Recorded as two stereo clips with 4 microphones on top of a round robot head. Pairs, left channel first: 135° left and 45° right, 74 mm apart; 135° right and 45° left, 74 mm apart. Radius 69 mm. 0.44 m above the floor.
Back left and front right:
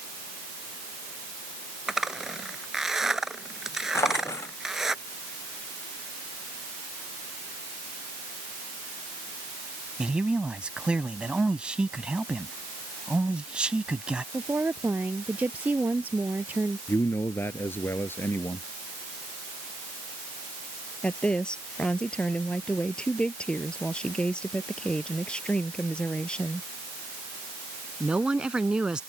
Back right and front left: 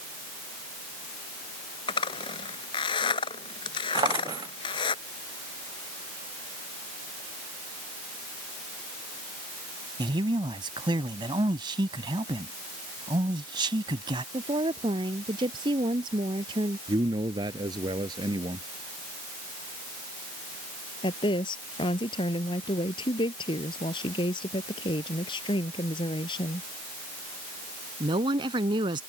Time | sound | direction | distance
1.9 | a zipper | 130° right | ?
4.0 | a drawer | 80° left | ?
10.0 | a man speaking | 35° left | ?
14.3 | a woman speaking | 25° left | ?
16.9 | a man speaking | 75° left | ?
21.0 | a woman speaking | 145° right | ?
28.0 | a woman speaking | 35° left | ?